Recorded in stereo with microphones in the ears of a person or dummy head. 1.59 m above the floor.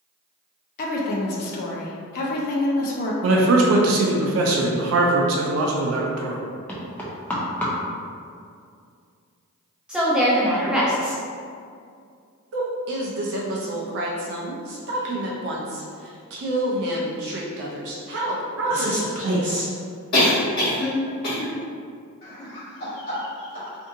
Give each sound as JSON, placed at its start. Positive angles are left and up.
{"t": 0.8, "sound": "a woman speaking", "side_deg": 55, "distance_m": 0.6}
{"t": 3.2, "sound": "a man speaking", "side_deg": -85, "distance_m": 0.5}
{"t": 6.7, "sound": "knocking", "side_deg": 10, "distance_m": 0.6}
{"t": 9.9, "sound": "a woman speaking", "side_deg": 0, "distance_m": 0.6}
{"t": 12.5, "sound": "a woman speaking", "side_deg": -60, "distance_m": 0.5}
{"t": 18.7, "sound": "a woman speaking", "side_deg": -50, "distance_m": 0.7}
{"t": 20.1, "sound": "a cough", "side_deg": 55, "distance_m": 1.1}
{"t": 22.2, "sound": "laughter", "side_deg": 45, "distance_m": 1.3}